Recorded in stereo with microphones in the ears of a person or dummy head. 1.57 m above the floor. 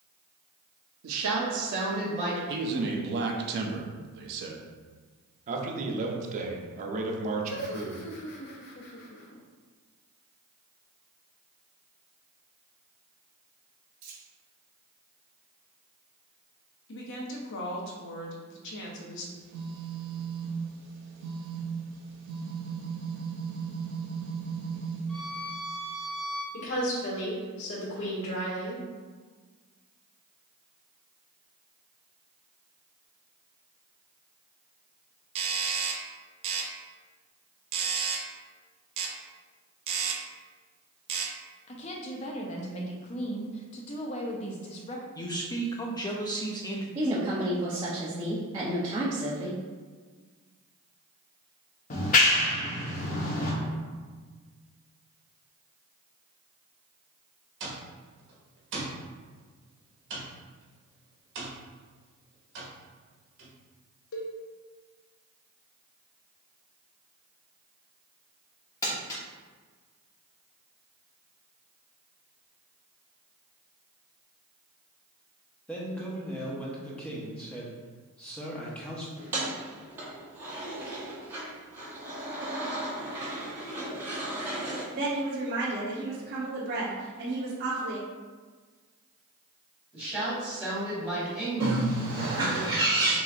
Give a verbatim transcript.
The shouts sounded like He's in a black temper, they said. After the eleventh day, our rate of march improved. He began to crawl toward the chants of his. Because, Philippe, said the queen dryly. I can't do better than to make it clean, to do away with these disrupt. You speak of jealousies in. He's no company for such as thee, at no time certainly. Then Gouvernail went to the king and said, Sir, I counsel you. Then he was reminded that he must crumble the bread, and he was awfully. The shouts sounded like anger.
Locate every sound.
1.0 s a woman speaking: 75° right (ahead or behind), 0.8 m; by 2.4 s 40° right (ahead or behind), 1.7 m
2.5 s a man speaking: 55° right (ahead or behind), 0.7 m
5.5 s a man speaking: 40° right (ahead or behind), 0.7 m
7.5 s laughter: 55° left (ahead or behind), 0.9 m
14.0 s a dropped coin: 60° right (ahead or behind), 1.8 m
16.9 s a woman speaking: 65° left (ahead or behind), 0.8 m
19.4 s a phone buzzing: 80° right, 1.5 m
25.1 s a violin: 5° left (ahead or behind), 0.7 m
26.5 s a woman speaking: 75° left (ahead or behind), 2.0 m
35.4 s a doorbell: 30° right (ahead or behind), 0.7 m
41.7 s a woman speaking: 35° left (ahead or behind), 0.7 m
45.1 s a man speaking: 20° left (ahead or behind), 0.5 m
47.0 s a woman speaking: 20° right (ahead or behind), 0.6 m
51.9 s a clap: 45° left (ahead or behind), 0.8 m
57.6 s an alarm clock: 60° right (ahead or behind), 1.4 m
64.1 s a cowbell: 60° left (ahead or behind), 0.7 m
68.8 s crumpling: 25° left (ahead or behind), 1.2 m
75.7 s a man speaking: 10° left (ahead or behind), 1.0 m
79.2 s keys jangling: 10° right (ahead or behind), 1.0 m
84.9 s a woman speaking: 60° right (ahead or behind), 0.9 m
89.9 s a woman speaking: 5° left (ahead or behind), 1.8 m
91.6 s a bird: 25° right (ahead or behind), 1.5 m